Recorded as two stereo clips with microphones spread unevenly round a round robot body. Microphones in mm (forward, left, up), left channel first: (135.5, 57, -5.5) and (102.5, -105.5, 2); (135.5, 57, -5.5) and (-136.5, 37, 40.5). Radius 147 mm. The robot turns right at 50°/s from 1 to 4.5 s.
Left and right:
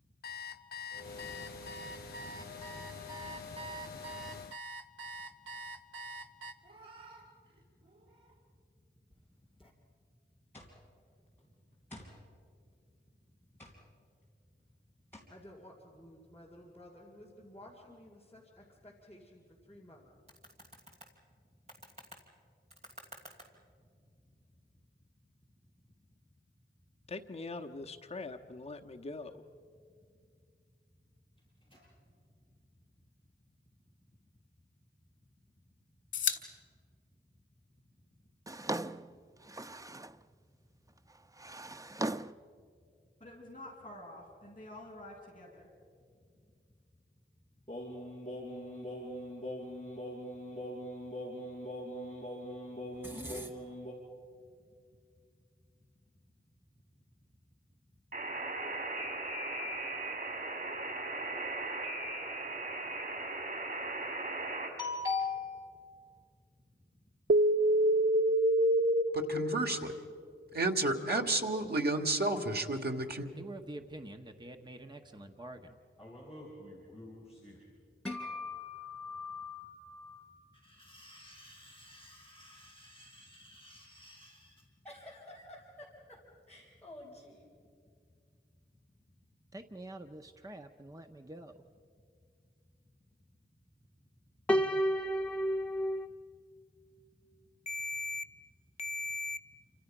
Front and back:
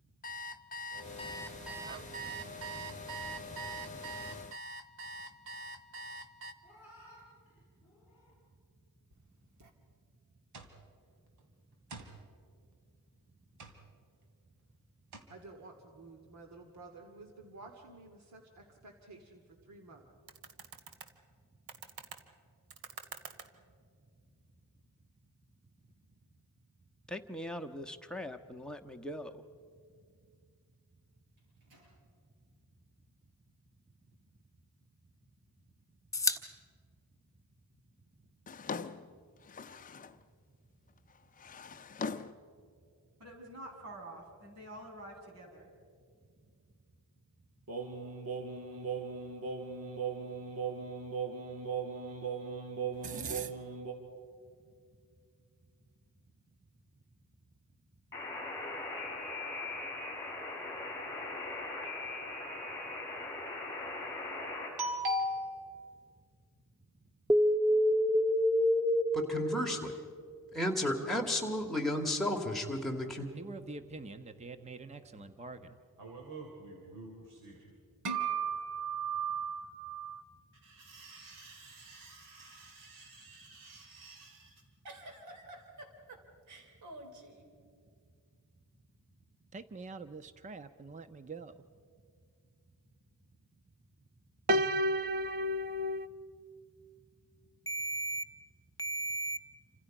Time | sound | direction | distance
0.2 | an alarm clock | 60° left | 0.9 m
6.6 | a cat meowing | 90° right | 5.5 m
9.1 | writing | 170° left | 2.5 m
10.5 | an alarm clock | 165° left | 2.5 m
15.3 | a woman speaking | 160° left | 2.0 m
20.3 | typing on a keyboard | 170° right | 1.4 m
27.1 | a man speaking | 75° left | 0.9 m
31.4 | a microwave | straight behind | 9 m
36.1 | a pop | 85° left | 1.2 m
38.5 | a drawer | 35° right | 0.5 m
43.2 | a woman speaking | 150° left | 6 m
47.7 | singing | 150° left | 3.5 m
52.9 | a zipper | 170° right | 0.5 m
58.1 | a buzzer | 75° right | 5.5 m
64.8 | a doorbell | straight behind | 2.5 m
67.3 | an alarm | 95° right | 0.8 m
69.1 | a man speaking | 80° right | 1.8 m
73.3 | a man speaking | 120° right | 0.8 m
76.0 | a man speaking | 170° left | 3.5 m
78.0 | a guitar | 165° left | 1.8 m
80.5 | cutlery clinking | straight behind | 3.5 m
84.8 | a giggle | 165° left | 3 m
89.5 | a man speaking | 135° right | 0.5 m
94.5 | a piano | 165° left | 0.5 m
97.7 | a ringtone | 65° left | 0.7 m